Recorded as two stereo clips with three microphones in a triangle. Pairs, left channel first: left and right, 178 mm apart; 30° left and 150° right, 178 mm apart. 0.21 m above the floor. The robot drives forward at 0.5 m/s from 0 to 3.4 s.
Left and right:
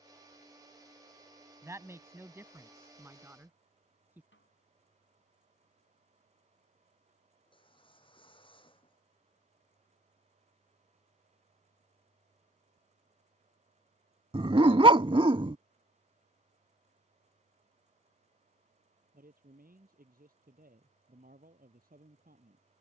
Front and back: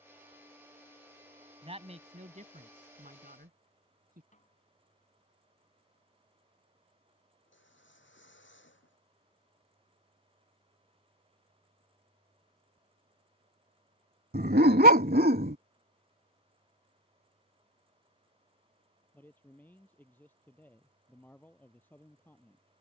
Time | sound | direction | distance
1.6 | a woman speaking | 150° right | ?
4.3 | a snare drum | 80° left | ?
7.5 | a whoosh | 25° left | ?
14.3 | a dog barking | 145° right | ?
19.1 | a man speaking | 50° right | ?